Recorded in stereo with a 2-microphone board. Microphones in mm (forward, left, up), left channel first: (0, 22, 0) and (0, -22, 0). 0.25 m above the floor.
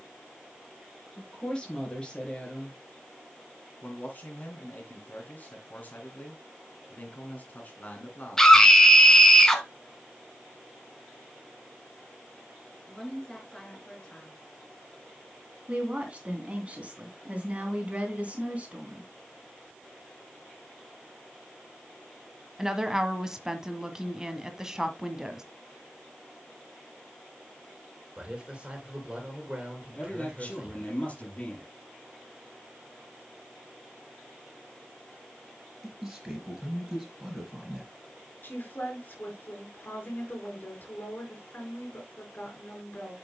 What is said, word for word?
Of course, Mother, said Adam. When watching him in eighteen thirty said foresightedly, Lincoln has touched land at last. One exact fire for a time. We watched them anxiously, as now we dreaded a snowstorm. Another hour was spent in looking in at the shop windows. But if the sight of the blood on the ground... Very like children they must have been. It was stapled under this butterfly net. She fled swiftly, pausing at the window to lower the friendly but forgotten umbrella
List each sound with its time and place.
1.2 s a woman speaking: 20° left (ahead or behind), 4.5 m
3.8 s a man speaking: 40° left (ahead or behind), 3 m
8.4 s a scream: 10° left (ahead or behind), 1.6 m
12.9 s a woman speaking: 10° left (ahead or behind), 4 m
15.7 s a woman speaking: 30° right (ahead or behind), 2.5 m
22.6 s a woman speaking: 15° right (ahead or behind), 1.5 m
28.1 s a man speaking: 20° right (ahead or behind), 4 m
29.9 s a man speaking: 30° left (ahead or behind), 5.5 m
35.8 s a man speaking: 5° right (ahead or behind), 3.5 m
38.4 s a woman speaking: 45° left (ahead or behind), 4 m